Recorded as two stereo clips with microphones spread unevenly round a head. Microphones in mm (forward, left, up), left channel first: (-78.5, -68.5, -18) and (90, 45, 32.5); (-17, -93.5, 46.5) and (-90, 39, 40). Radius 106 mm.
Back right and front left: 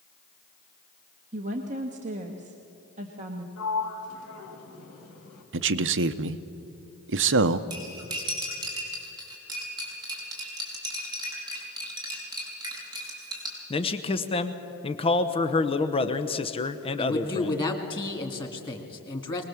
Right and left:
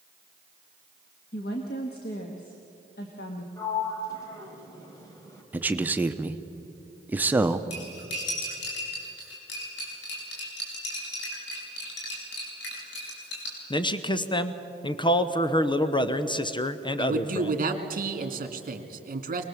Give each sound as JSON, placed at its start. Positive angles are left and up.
{"t": 1.3, "sound": "a woman speaking", "azimuth_deg": -25, "distance_m": 1.4}
{"t": 3.6, "sound": "a sliding door", "azimuth_deg": -130, "distance_m": 3.5}
{"t": 5.5, "sound": "a man speaking", "azimuth_deg": 45, "distance_m": 0.7}
{"t": 7.7, "sound": "cutlery clinking", "azimuth_deg": -35, "distance_m": 5.0}
{"t": 13.7, "sound": "a man speaking", "azimuth_deg": -110, "distance_m": 0.9}
{"t": 17.0, "sound": "a man speaking", "azimuth_deg": 145, "distance_m": 2.5}